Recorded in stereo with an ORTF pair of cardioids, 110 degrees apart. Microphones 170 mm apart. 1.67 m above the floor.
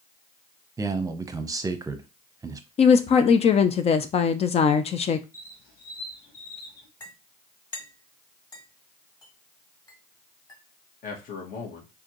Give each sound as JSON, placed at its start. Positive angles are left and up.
{"t": 0.8, "sound": "a man speaking", "azimuth_deg": -20, "distance_m": 0.8}
{"t": 2.8, "sound": "a woman speaking", "azimuth_deg": 35, "distance_m": 0.5}
{"t": 5.3, "sound": "a squeak", "azimuth_deg": 60, "distance_m": 1.6}
{"t": 7.0, "sound": "a clink", "azimuth_deg": 25, "distance_m": 2.0}
{"t": 11.0, "sound": "a man speaking", "azimuth_deg": 55, "distance_m": 1.7}